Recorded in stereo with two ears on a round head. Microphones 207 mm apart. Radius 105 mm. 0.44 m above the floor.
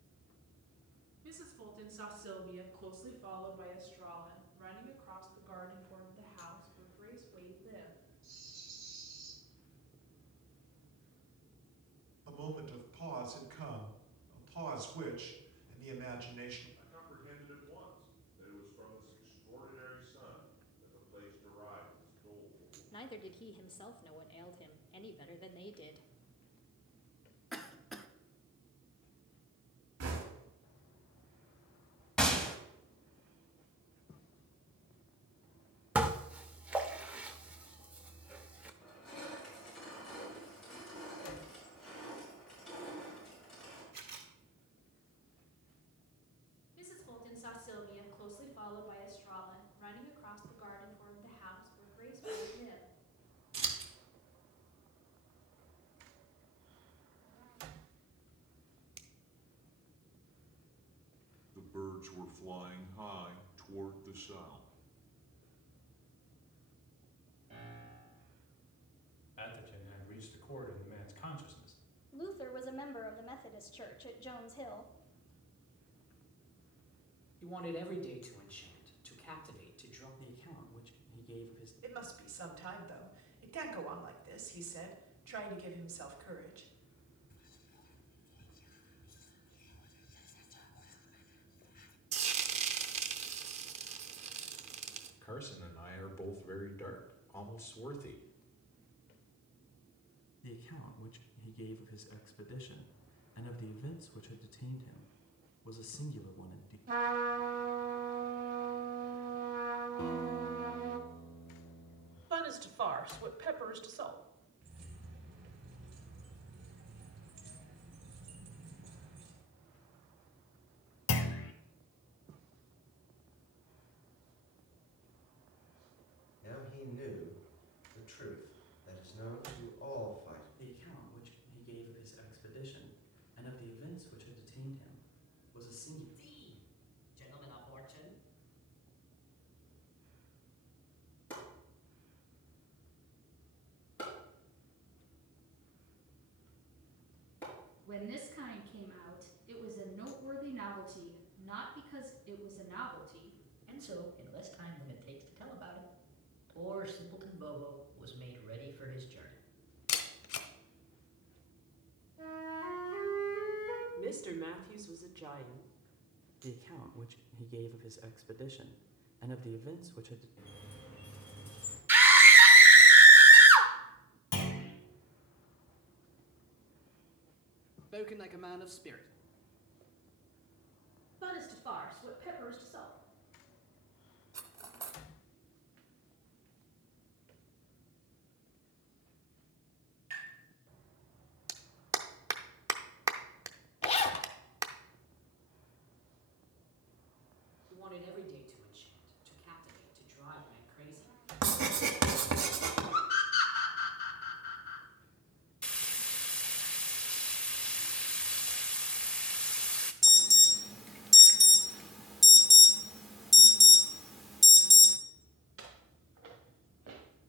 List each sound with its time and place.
1.2 s a woman speaking: 75° right (ahead or behind), 3.5 m; by 7.9 s 55° right (ahead or behind), 9 m
8.2 s a rattle: 60° right (ahead or behind), 5 m
12.3 s a man speaking: 65° right (ahead or behind), 3.5 m
16.8 s a man speaking: 30° right (ahead or behind), 5.5 m
22.9 s a woman speaking: 20° left (ahead or behind), 0.9 m
27.5 s a cough: centre (ahead or behind), 0.7 m
30.0 s knocking: 70° right (ahead or behind), 2.5 m
32.2 s a gunshot: 5° left (ahead or behind), 1.3 m
36.0 s dishes clattering: 5° right (ahead or behind), 0.7 m
38.8 s crushing: 5° left (ahead or behind), 5.5 m
43.9 s a camera shutter: 45° right (ahead or behind), 1.9 m
46.8 s a woman speaking: 35° left (ahead or behind), 3.5 m
52.2 s a sneeze: 10° right (ahead or behind), 5.5 m
53.5 s scissors: 25° right (ahead or behind), 1.4 m
59.0 s a finger snap: 25° right (ahead or behind), 0.6 m
61.5 s a man speaking: 10° right (ahead or behind), 1.3 m
67.5 s a piano: 30° right (ahead or behind), 5.5 m
69.4 s a man speaking: 35° left (ahead or behind), 2.5 m
72.1 s a woman speaking: 15° left (ahead or behind), 0.8 m
77.4 s a man speaking: 5° left (ahead or behind), 2.5 m
80.2 s a man speaking: 20° left (ahead or behind), 1.2 m
81.8 s a woman speaking: 65° right (ahead or behind), 2.5 m
87.3 s whispering: 40° left (ahead or behind), 0.9 m
92.1 s frying: 30° right (ahead or behind), 0.7 m
95.2 s a man speaking: 10° left (ahead or behind), 1.5 m
100.4 s a man speaking: 60° left (ahead or behind), 1.6 m
106.9 s a trumpet: 35° right (ahead or behind), 1.1 m
110.0 s a guitar: 45° left (ahead or behind), 2 m
112.3 s a woman speaking: 50° right (ahead or behind), 1.4 m
114.6 s keys jangling: 50° right (ahead or behind), 2.5 m
121.1 s a clunk: 55° left (ahead or behind), 0.7 m
126.4 s a man speaking: 40° left (ahead or behind), 3 m
130.6 s a man speaking: 45° left (ahead or behind), 4 m
136.2 s a man speaking: 55° left (ahead or behind), 4 m
141.3 s chopping: 10° left (ahead or behind), 6 m
147.9 s a woman speaking: 50° right (ahead or behind), 3 m
153.7 s a man speaking: 75° right (ahead or behind), 3.5 m
159.9 s a camera shutter: 65° left (ahead or behind), 0.8 m
162.2 s a flute: 20° right (ahead or behind), 3.5 m
164.0 s a woman speaking: 20° right (ahead or behind), 1.3 m
166.4 s a man speaking: 15° right (ahead or behind), 0.8 m
170.4 s a squeak: 10° left (ahead or behind), 2.5 m
171.9 s a scream: 10° right (ahead or behind), 1.1 m
174.3 s a clunk: 45° left (ahead or behind), 2.5 m
177.9 s a man speaking: centre (ahead or behind), 0.7 m
181.2 s a woman speaking: 35° right (ahead or behind), 1.8 m
184.3 s cutlery clinking: 15° right (ahead or behind), 0.7 m
190.1 s tapping: 40° right (ahead or behind), 5.5 m
191.5 s a clap: 15° right (ahead or behind), 0.5 m
193.8 s a zipper: 25° left (ahead or behind), 0.6 m
197.7 s a man speaking: 80° right, 5.5 m
201.4 s writing: 70° right (ahead or behind), 1.4 m
202.9 s a scream: 45° left (ahead or behind), 1.6 m
205.6 s frying: 5° left (ahead or behind), 0.6 m
210.0 s an alarm: centre (ahead or behind), 0.7 m
215.6 s footsteps: 65° right (ahead or behind), 4.5 m; by 217.3 s 70° right (ahead or behind), 2 m